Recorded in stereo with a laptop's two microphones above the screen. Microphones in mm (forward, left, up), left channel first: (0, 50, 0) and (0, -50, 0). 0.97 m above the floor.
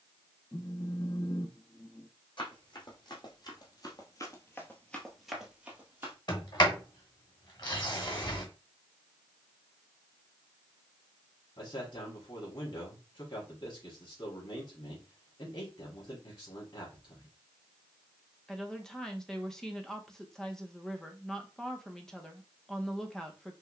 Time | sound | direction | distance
0.5 | a phone buzzing | 35° left (ahead or behind) | 0.6 m
2.4 | running footsteps | 50° left (ahead or behind) | 2 m
6.3 | a sliding door | 45° left (ahead or behind) | 1.8 m
11.6 | a man speaking | 50° left (ahead or behind) | 2.5 m
18.5 | a woman speaking | 5° left (ahead or behind) | 0.7 m